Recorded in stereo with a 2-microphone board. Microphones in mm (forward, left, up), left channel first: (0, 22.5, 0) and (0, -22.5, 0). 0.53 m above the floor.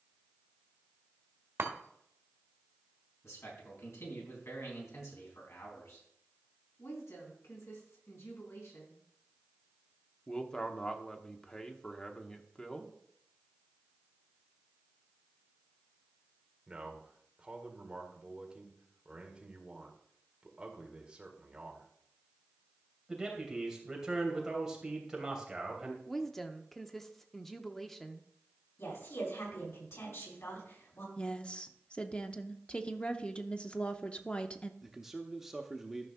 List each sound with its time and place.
1.6 s a chime: 60° right (ahead or behind), 1.5 m
3.2 s a man speaking: 75° left (ahead or behind), 4 m
6.8 s a woman speaking: 80° left, 4 m
10.3 s a man speaking: 20° left (ahead or behind), 1.0 m
16.7 s a man speaking: 20° right (ahead or behind), 1.9 m
23.1 s a man speaking: 10° right (ahead or behind), 3 m
26.1 s a woman speaking: 10° left (ahead or behind), 0.7 m
28.8 s a woman speaking: 75° left (ahead or behind), 5.5 m
31.2 s a woman speaking: 25° left (ahead or behind), 0.7 m
34.8 s a man speaking: 5° right (ahead or behind), 0.7 m